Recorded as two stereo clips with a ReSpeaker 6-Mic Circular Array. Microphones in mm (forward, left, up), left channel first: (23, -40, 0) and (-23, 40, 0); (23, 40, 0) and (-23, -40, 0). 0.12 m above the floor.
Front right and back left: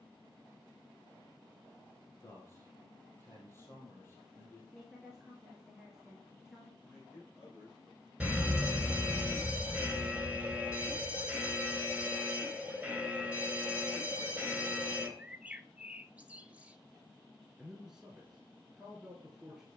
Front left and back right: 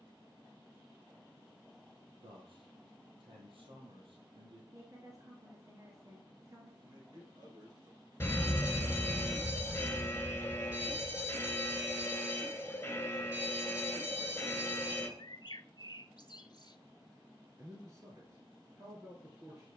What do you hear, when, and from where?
2.1 s a man speaking: 120° right, 3 m
4.7 s a woman speaking: 155° right, 2 m
6.8 s a man speaking: 155° right, 6 m
8.2 s a fire alarm: 60° left, 2 m
15.2 s a bird: 50° left, 0.7 m
17.6 s a man speaking: 160° right, 2.5 m